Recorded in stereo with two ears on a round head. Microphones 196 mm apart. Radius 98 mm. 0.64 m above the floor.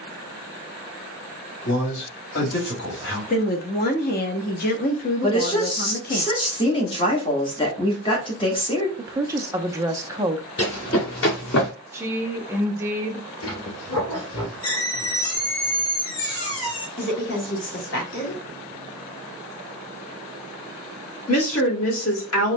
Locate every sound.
1.6 s a man speaking: 55° left (ahead or behind), 1.6 m
3.3 s a woman speaking: 45° left (ahead or behind), 0.8 m
5.2 s a woman speaking: 25° left (ahead or behind), 1.1 m
9.0 s a woman speaking: 15° right (ahead or behind), 0.6 m
10.6 s running footsteps: 70° left (ahead or behind), 2.5 m; by 11.7 s 55° left (ahead or behind), 1.4 m
11.9 s a woman speaking: 10° right (ahead or behind), 0.7 m
13.4 s a squeak: 65° left (ahead or behind), 2.5 m
17.0 s a woman speaking: 55° left (ahead or behind), 1.7 m
21.3 s a woman speaking: 65° left (ahead or behind), 1.9 m